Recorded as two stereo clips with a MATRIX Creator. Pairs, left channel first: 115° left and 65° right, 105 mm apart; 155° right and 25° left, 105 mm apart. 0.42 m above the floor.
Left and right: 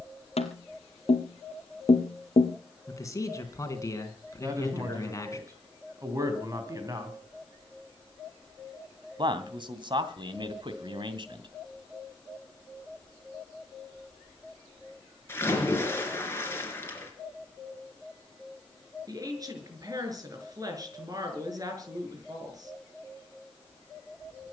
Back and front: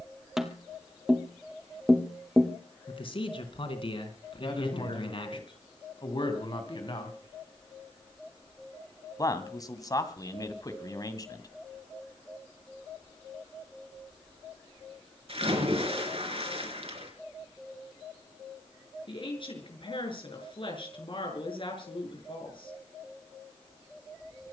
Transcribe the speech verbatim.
With the siege of Potidaea entered in action. A word will not be enough. Blount whistled softly and made a quick rearrangement. The ancient comparison of flesh to marble is absolutely false.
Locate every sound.
0.4 s tapping: 110° left, 1.7 m
2.9 s a man speaking: 170° left, 3.5 m
4.4 s a woman speaking: 120° right, 3.5 m
9.2 s a man speaking: 105° right, 2 m
15.3 s a splash: 45° left, 4 m
19.1 s a woman speaking: 120° right, 5.5 m